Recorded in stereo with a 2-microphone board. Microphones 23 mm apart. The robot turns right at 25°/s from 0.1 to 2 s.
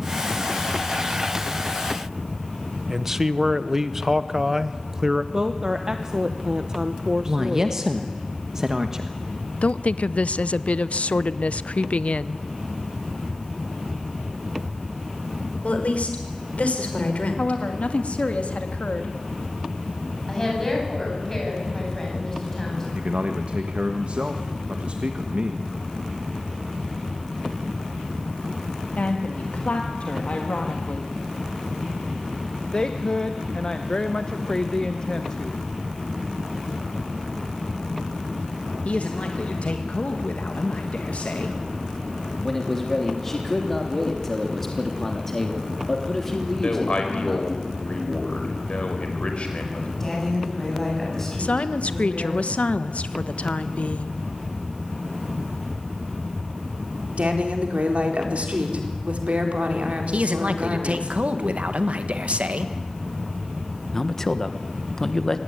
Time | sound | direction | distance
2.9 | a man speaking | 25° right (ahead or behind) | 1.1 m
5.3 | a woman speaking | 30° right (ahead or behind) | 1.0 m
7.3 | a woman speaking | 20° right (ahead or behind) | 1.2 m
9.6 | a woman speaking | 75° left (ahead or behind) | 0.7 m
15.6 | a woman speaking | 80° left | 4 m
17.4 | a woman speaking | 75° left (ahead or behind) | 1.9 m
20.3 | a woman speaking | 25° left (ahead or behind) | 8.5 m
22.9 | a man speaking | 60° right (ahead or behind) | 1.3 m
29.0 | a woman speaking | 90° left | 1.8 m
32.7 | a woman speaking | 40° left (ahead or behind) | 0.9 m
38.9 | a man speaking | 80° left | 1.7 m
42.4 | a man speaking | 20° left (ahead or behind) | 3 m
46.5 | a man speaking | 60° left (ahead or behind) | 4.5 m
50.0 | a woman speaking | 20° left (ahead or behind) | 9.5 m
51.4 | a woman speaking | 70° left (ahead or behind) | 1.1 m
57.2 | a woman speaking | 75° right (ahead or behind) | 4 m
60.1 | a man speaking | 75° right (ahead or behind) | 1.7 m
63.9 | a man speaking | 15° left (ahead or behind) | 1.5 m